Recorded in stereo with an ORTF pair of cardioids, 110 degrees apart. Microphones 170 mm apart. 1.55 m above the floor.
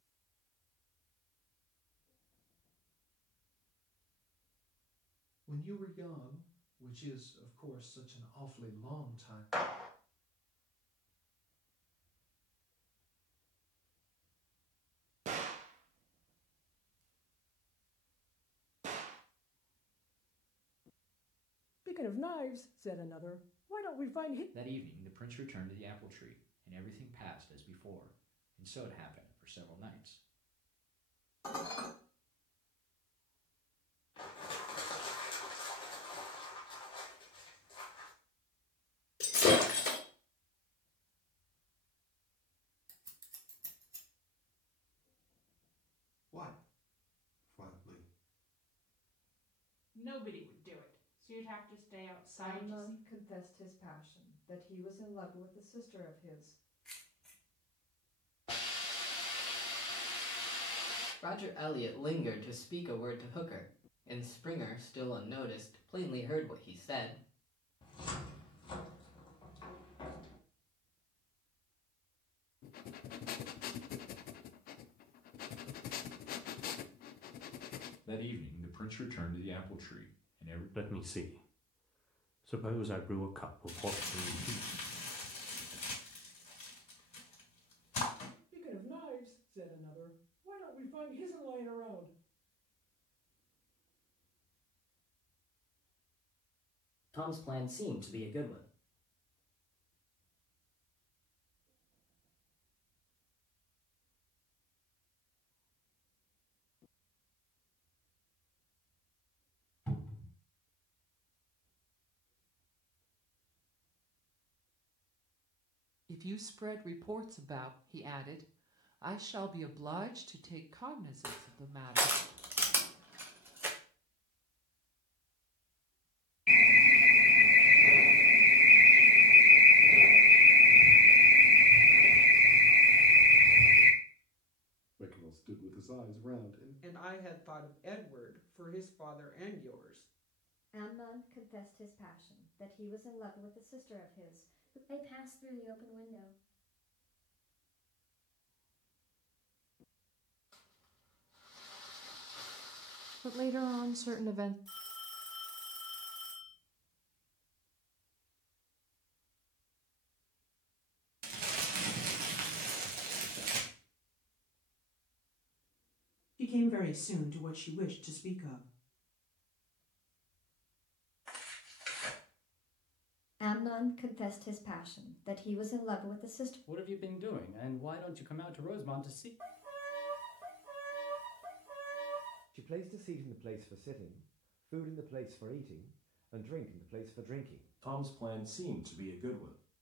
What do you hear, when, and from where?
5.5 s a man speaking: 5° right, 1.8 m
9.5 s a gunshot: straight ahead, 1.5 m
15.2 s a gunshot: 45° right, 0.7 m
21.9 s a woman speaking: 20° left, 0.6 m
24.5 s a man speaking: 55° right, 1.2 m
31.4 s dishes clattering: 15° left, 3 m
34.2 s crushing: 30° left, 1.4 m
39.2 s breaking glass: 60° left, 3 m
42.9 s scissors: 20° right, 1.2 m
46.3 s a man speaking: 20° left, 3 m
50.0 s a woman speaking: 15° left, 2.5 m
52.4 s a woman speaking: 40° left, 1.5 m
56.9 s keys jangling: 5° left, 1.4 m
58.5 s a hiss: 35° left, 2.5 m
61.2 s a man speaking: 25° left, 1.7 m
67.8 s a cupboard door: 30° left, 1.1 m
72.6 s breathing: 60° left, 0.5 m
78.1 s a man speaking: 25° left, 1.3 m
80.8 s a man speaking: straight ahead, 0.7 m
83.7 s crumpling: 40° left, 3 m
88.5 s a woman speaking: 45° right, 2 m
97.1 s a man speaking: 10° left, 3 m
109.9 s a cupboard door: 10° left, 3.5 m
116.1 s a woman speaking: 20° right, 0.9 m
121.2 s crushing: 10° right, 1.0 m
126.5 s an alarm: 5° left, 2.5 m
135.0 s a man speaking: 5° right, 2 m
136.8 s a woman speaking: 5° left, 1.5 m
140.7 s a woman speaking: 10° left, 0.8 m
144.9 s a woman speaking: 5° left, 3 m
150.5 s crumpling: 5° left, 2 m
153.2 s a woman speaking: 20° right, 0.6 m
154.7 s a phone ringing: straight ahead, 3 m
161.2 s crumpling: 60° right, 1.5 m
166.4 s a woman speaking: 45° left, 1.3 m
171.3 s tearing paper: straight ahead, 2.5 m
173.4 s a woman speaking: 30° left, 0.8 m
176.7 s a man speaking: 60° left, 0.9 m
179.4 s a violin: 10° right, 1.5 m
182.5 s a man speaking: 45° right, 0.6 m
187.8 s a man speaking: 20° right, 1.7 m